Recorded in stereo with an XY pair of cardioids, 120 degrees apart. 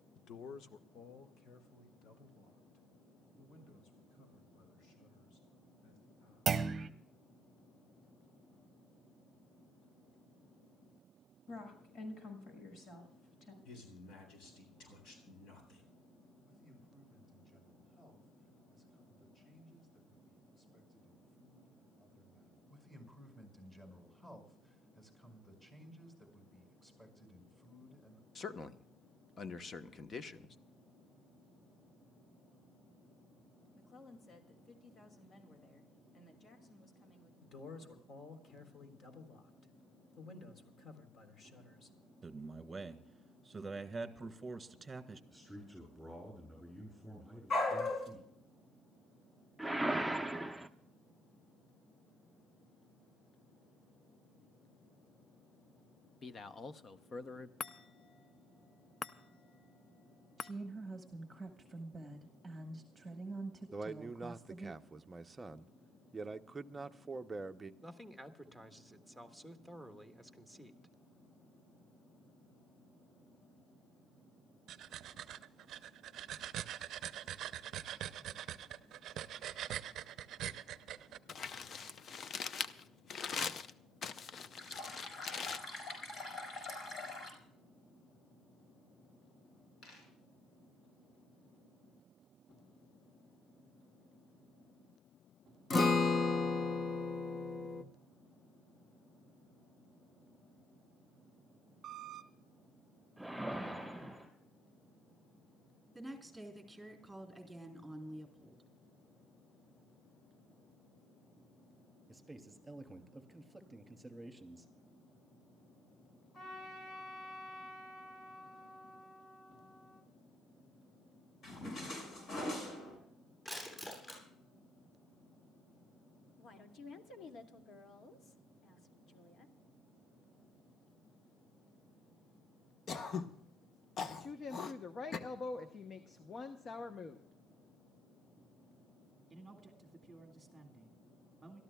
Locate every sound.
0.1 s a man speaking: 50° left, 0.9 m; by 6.4 s 80° left, 9 m
6.5 s a clunk: 35° right, 1.0 m
11.5 s a woman speaking: 65° left, 6 m
13.7 s a man speaking: 65° left, 8.5 m
16.4 s a man speaking: 35° left, 8 m
22.7 s a man speaking: 15° left, 5.5 m
28.4 s a man speaking: 30° left, 1.0 m
33.8 s a woman speaking: 35° left, 2.5 m
37.4 s a man speaking: 40° left, 3.5 m
42.2 s a man speaking: 25° right, 1.7 m
45.3 s a man speaking: straight ahead, 8 m
47.5 s a dog barking: 45° left, 5 m
49.6 s a whoosh: 5° right, 0.8 m
56.2 s a man speaking: 30° left, 0.7 m
57.6 s a chime: 35° left, 0.5 m
60.4 s a woman speaking: 20° right, 1.3 m
63.7 s a man speaking: 20° right, 0.7 m
67.8 s a man speaking: straight ahead, 1.5 m
74.7 s breathing: 65° right, 0.6 m
81.3 s crumpling: 40° left, 0.6 m
84.6 s a running tap: 40° left, 5.5 m
89.8 s a dropped coin: 65° left, 5 m
95.7 s a guitar: 30° left, 1.1 m
101.8 s a squeak: 55° right, 0.7 m
103.2 s a whoosh: 10° right, 5 m
106.0 s a woman speaking: 5° right, 3.5 m
112.1 s a man speaking: 15° right, 2.5 m
116.3 s a trumpet: 45° left, 5.5 m
121.4 s a splash: 45° left, 6 m
123.5 s crushing: 25° left, 8 m
126.4 s a woman speaking: 50° left, 2.5 m
132.9 s throat clearing: 40° left, 1.0 m
134.2 s a woman speaking: 35° left, 0.9 m
139.3 s a man speaking: 15° right, 1.8 m